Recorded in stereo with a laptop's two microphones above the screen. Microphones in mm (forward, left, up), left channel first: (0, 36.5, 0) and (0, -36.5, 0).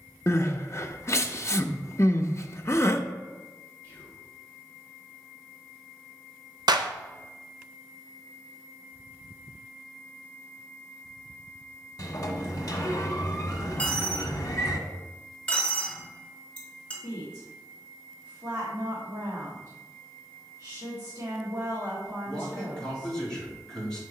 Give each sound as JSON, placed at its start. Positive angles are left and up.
{"t": 0.3, "sound": "crying", "side_deg": 40, "distance_m": 0.6}
{"t": 3.8, "sound": "whispering", "side_deg": 25, "distance_m": 1.7}
{"t": 6.7, "sound": "a clap", "side_deg": -75, "distance_m": 0.6}
{"t": 12.0, "sound": "a sliding door", "side_deg": 55, "distance_m": 1.1}
{"t": 13.8, "sound": "a dropped coin", "side_deg": 20, "distance_m": 1.9}
{"t": 17.0, "sound": "a woman speaking", "side_deg": -25, "distance_m": 1.7}
{"t": 22.2, "sound": "a man speaking", "side_deg": 10, "distance_m": 2.0}